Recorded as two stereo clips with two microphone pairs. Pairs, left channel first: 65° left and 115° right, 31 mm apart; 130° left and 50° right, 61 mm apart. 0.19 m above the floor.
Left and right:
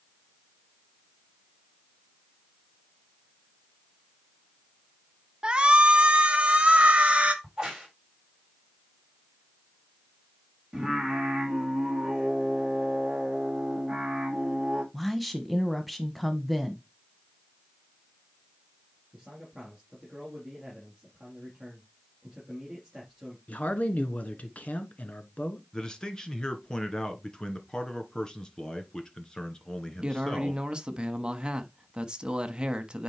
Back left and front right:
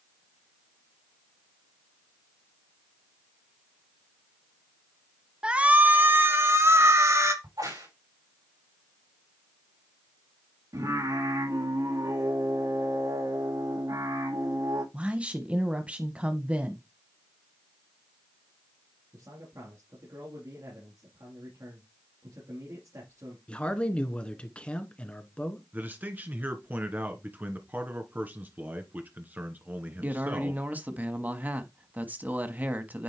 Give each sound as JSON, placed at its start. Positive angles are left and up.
{"t": 5.4, "sound": "a shout", "azimuth_deg": -105, "distance_m": 1.4}
{"t": 7.4, "sound": "a crack", "azimuth_deg": -45, "distance_m": 6.0}
{"t": 10.7, "sound": "singing", "azimuth_deg": -40, "distance_m": 4.5}
{"t": 14.9, "sound": "a woman speaking", "azimuth_deg": -15, "distance_m": 1.0}
{"t": 19.1, "sound": "a man speaking", "azimuth_deg": -40, "distance_m": 4.0}
{"t": 23.5, "sound": "a man speaking", "azimuth_deg": 60, "distance_m": 1.8}
{"t": 25.7, "sound": "a man speaking", "azimuth_deg": 5, "distance_m": 2.0}
{"t": 30.0, "sound": "a man speaking", "azimuth_deg": -80, "distance_m": 1.1}